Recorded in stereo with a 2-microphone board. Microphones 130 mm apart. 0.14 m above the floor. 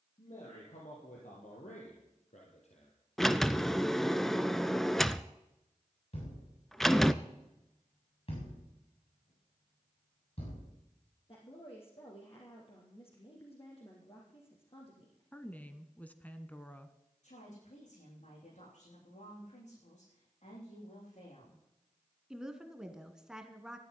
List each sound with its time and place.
0.2 s a man speaking: 70° left (ahead or behind), 5.5 m; by 2.9 s 55° left (ahead or behind), 3.5 m
3.2 s a sliding door: centre (ahead or behind), 0.6 m
6.1 s a thud: 50° left (ahead or behind), 7.5 m
11.3 s a woman speaking: 45° left (ahead or behind), 3.5 m
15.3 s a woman speaking: 10° left (ahead or behind), 1.1 m
17.2 s a woman speaking: 65° left (ahead or behind), 9 m
22.3 s a woman speaking: 5° right (ahead or behind), 1.5 m